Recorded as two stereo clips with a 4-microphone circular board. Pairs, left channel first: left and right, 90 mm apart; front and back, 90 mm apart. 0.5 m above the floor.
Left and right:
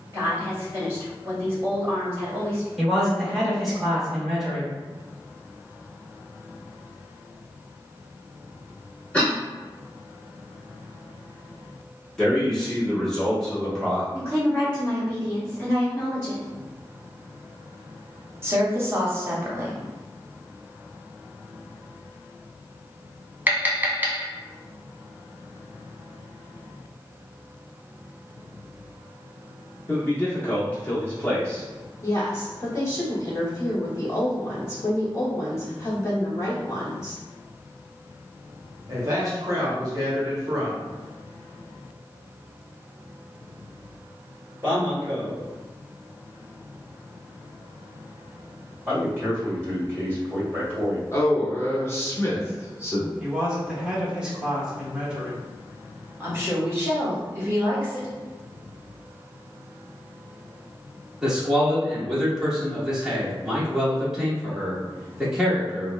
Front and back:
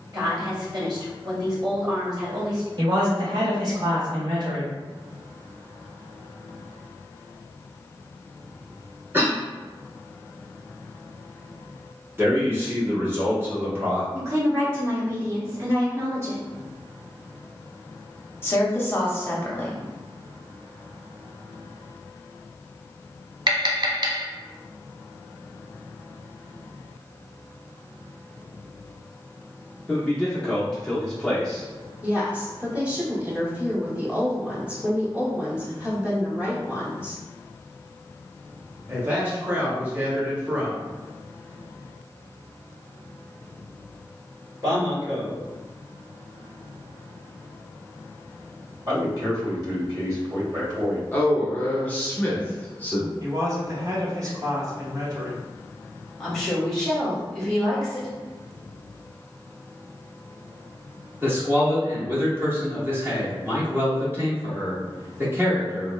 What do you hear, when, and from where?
0.1 s a woman speaking: 145° right, 1.8 m
2.8 s a man speaking: straight behind, 1.6 m
9.1 s a cough: 150° left, 1.2 m
12.2 s a man speaking: 165° left, 1.4 m
14.1 s a woman speaking: 155° left, 1.2 m
18.4 s a woman speaking: 50° right, 0.8 m
23.5 s tapping: 155° right, 0.5 m
29.9 s a man speaking: 70° left, 0.8 m
32.0 s a woman speaking: 115° left, 1.2 m
38.9 s a man speaking: 120° right, 0.9 m
44.6 s a man speaking: 150° right, 1.7 m
48.9 s a man speaking: 150° right, 1.9 m
51.1 s a man speaking: 60° left, 0.7 m
53.2 s a man speaking: 165° right, 1.0 m
56.2 s a woman speaking: 85° right, 1.1 m
61.2 s a man speaking: 165° right, 1.1 m